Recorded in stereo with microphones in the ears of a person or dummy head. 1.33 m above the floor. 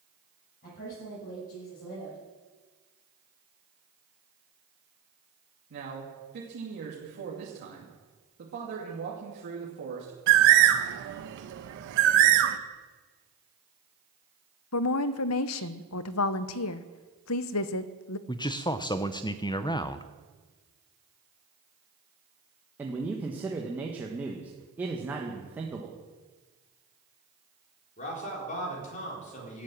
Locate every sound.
0.6 s a woman speaking: 45° left (ahead or behind), 8.5 m
5.7 s a man speaking: 50° right (ahead or behind), 2.5 m
10.3 s a bird: 60° right (ahead or behind), 1.0 m
14.7 s a woman speaking: 75° left (ahead or behind), 0.8 m
18.3 s a man speaking: 20° left (ahead or behind), 0.7 m
22.8 s a man speaking: 10° right (ahead or behind), 1.3 m
28.0 s a man speaking: 40° left (ahead or behind), 4.5 m